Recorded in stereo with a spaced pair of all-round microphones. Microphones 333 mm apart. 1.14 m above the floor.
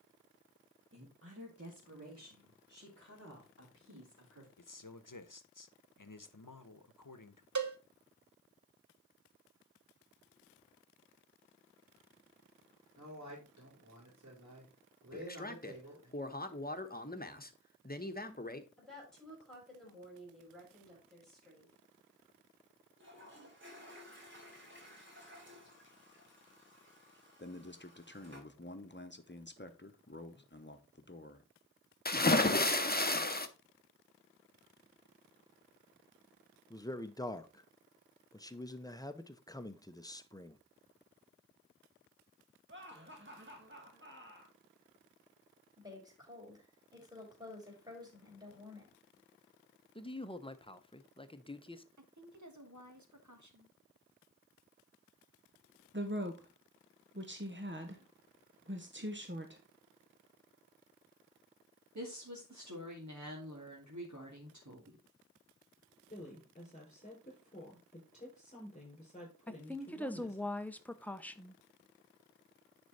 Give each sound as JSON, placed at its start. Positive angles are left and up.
{"t": 0.9, "sound": "a woman speaking", "side_deg": -40, "distance_m": 1.6}
{"t": 4.6, "sound": "a man speaking", "side_deg": 85, "distance_m": 0.8}
{"t": 7.5, "sound": "a cowbell", "side_deg": -65, "distance_m": 0.8}
{"t": 13.0, "sound": "a man speaking", "side_deg": -55, "distance_m": 3.0}
{"t": 15.1, "sound": "a man speaking", "side_deg": 30, "distance_m": 1.0}
{"t": 18.8, "sound": "a woman speaking", "side_deg": 0, "distance_m": 6.0}
{"t": 23.0, "sound": "a toilet flushing", "side_deg": -35, "distance_m": 3.0}
{"t": 27.4, "sound": "a man speaking", "side_deg": 35, "distance_m": 0.9}
{"t": 32.0, "sound": "a splash", "side_deg": 30, "distance_m": 0.7}
{"t": 36.7, "sound": "a man speaking", "side_deg": 10, "distance_m": 0.6}
{"t": 42.7, "sound": "laughter", "side_deg": -35, "distance_m": 1.4}
{"t": 45.8, "sound": "a woman speaking", "side_deg": -10, "distance_m": 3.0}
{"t": 50.0, "sound": "a man speaking", "side_deg": 15, "distance_m": 0.7}
{"t": 52.0, "sound": "a woman speaking", "side_deg": -65, "distance_m": 1.6}
{"t": 55.9, "sound": "a woman speaking", "side_deg": -35, "distance_m": 0.8}
{"t": 62.0, "sound": "a woman speaking", "side_deg": -60, "distance_m": 2.0}
{"t": 66.1, "sound": "a woman speaking", "side_deg": 20, "distance_m": 5.5}
{"t": 69.5, "sound": "a woman speaking", "side_deg": 5, "distance_m": 0.6}